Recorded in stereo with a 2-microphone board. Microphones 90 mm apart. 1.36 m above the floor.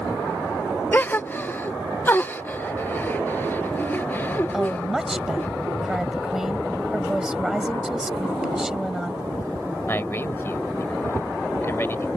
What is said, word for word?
Oh, much better, cried the Queen, her voice rising to a squeak as she went on. I agree with you. I'm ready to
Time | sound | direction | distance
0.9 | a gasp | 20° left (ahead or behind) | ?
4.5 | a woman speaking | 5° right (ahead or behind) | ?
9.9 | a man speaking | 25° left (ahead or behind) | ?